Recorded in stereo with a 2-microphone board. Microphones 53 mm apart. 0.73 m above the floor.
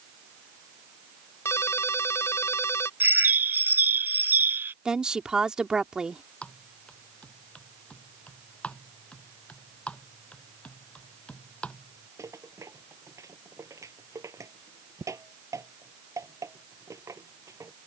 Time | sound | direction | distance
1.4 | a ringtone | 65° left (ahead or behind) | ?
3.0 | a bird | 40° right (ahead or behind) | ?
4.8 | a woman speaking | 15° right (ahead or behind) | ?
6.4 | typing on a keyboard | 20° left (ahead or behind) | ?
12.2 | a rattle | 80° right | ?